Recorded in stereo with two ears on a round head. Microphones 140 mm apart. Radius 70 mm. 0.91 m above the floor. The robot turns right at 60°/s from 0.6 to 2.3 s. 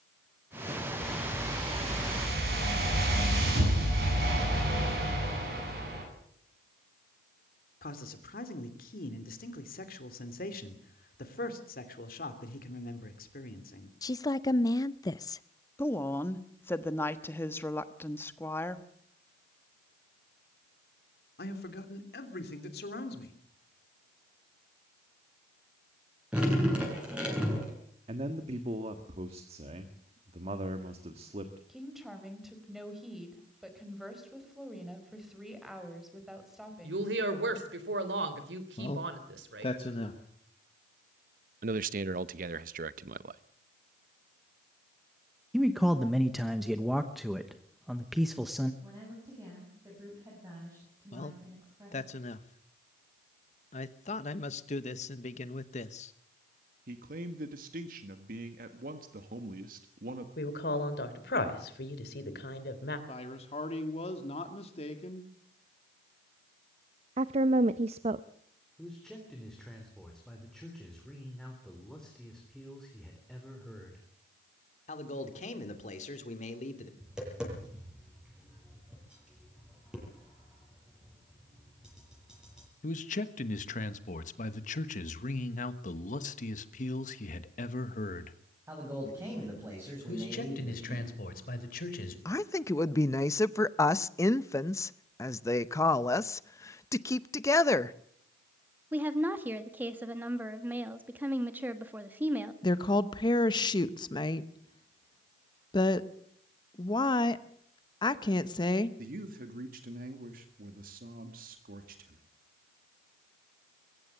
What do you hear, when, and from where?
1.0 s a whoosh: 175° left, 9.5 m; by 6.0 s 110° right, 9.5 m
7.8 s a man speaking: 60° left (ahead or behind), 3 m
14.0 s a woman speaking: 25° left (ahead or behind), 0.6 m
15.8 s a woman speaking: 15° left (ahead or behind), 1.2 m
21.4 s a man speaking: 70° left (ahead or behind), 3 m
26.3 s dripping: 5° right (ahead or behind), 8.5 m
28.1 s a man speaking: 40° right (ahead or behind), 1.5 m
31.7 s a woman speaking: centre (ahead or behind), 4.5 m
36.8 s a woman speaking: 80° right, 3.5 m
38.8 s a man speaking: 35° left (ahead or behind), 1.4 m
41.6 s a man speaking: 55° right (ahead or behind), 0.8 m
45.5 s a man speaking: centre (ahead or behind), 1.0 m
48.8 s a woman speaking: 20° right (ahead or behind), 7 m
51.1 s a man speaking: 45° left (ahead or behind), 1.2 m
56.9 s a man speaking: 60° right (ahead or behind), 1.6 m
60.4 s a woman speaking: 70° left (ahead or behind), 3 m
63.1 s a man speaking: 40° left (ahead or behind), 1.9 m
67.2 s a woman speaking: 40° right (ahead or behind), 0.7 m
68.8 s a man speaking: 5° left (ahead or behind), 3.5 m
74.9 s a man speaking: 45° left (ahead or behind), 2.5 m
77.0 s tapping: 5° right (ahead or behind), 8.5 m
82.8 s a man speaking: 50° left (ahead or behind), 1.3 m
88.7 s a man speaking: 15° right (ahead or behind), 5 m
90.1 s a man speaking: 60° left (ahead or behind), 3.5 m
92.2 s a woman speaking: 20° left (ahead or behind), 0.6 m
98.9 s a woman speaking: 10° right (ahead or behind), 1.7 m
102.6 s a woman speaking: 30° left (ahead or behind), 1.0 m
109.0 s a man speaking: 60° right (ahead or behind), 2 m